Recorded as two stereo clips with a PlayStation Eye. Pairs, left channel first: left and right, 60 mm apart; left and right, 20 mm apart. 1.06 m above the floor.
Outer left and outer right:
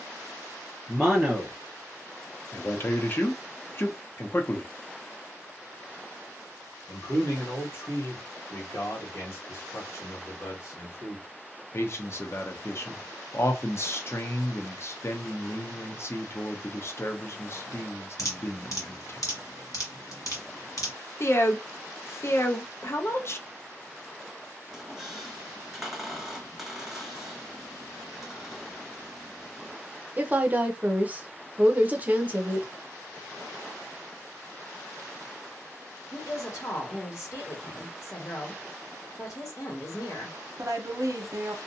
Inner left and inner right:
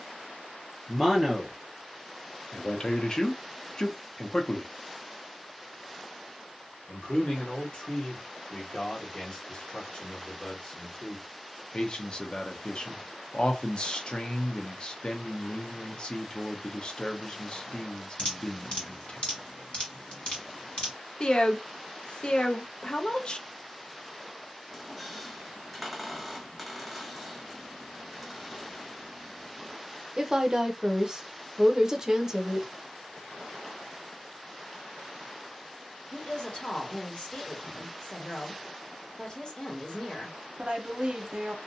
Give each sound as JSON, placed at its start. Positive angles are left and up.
{"t": 0.9, "sound": "a man speaking", "side_deg": 5, "distance_m": 0.7}
{"t": 2.5, "sound": "a man speaking", "side_deg": 40, "distance_m": 0.7}
{"t": 6.9, "sound": "a man speaking", "side_deg": 50, "distance_m": 1.4}
{"t": 11.7, "sound": "a man speaking", "side_deg": 45, "distance_m": 0.7}
{"t": 18.2, "sound": "dripping", "side_deg": 65, "distance_m": 1.7}
{"t": 21.2, "sound": "a woman speaking", "side_deg": 45, "distance_m": 0.5}
{"t": 24.7, "sound": "a squeak", "side_deg": 0, "distance_m": 0.9}
{"t": 30.2, "sound": "a woman speaking", "side_deg": -25, "distance_m": 0.6}
{"t": 36.1, "sound": "a woman speaking", "side_deg": 55, "distance_m": 1.3}
{"t": 40.6, "sound": "a woman speaking", "side_deg": -65, "distance_m": 0.9}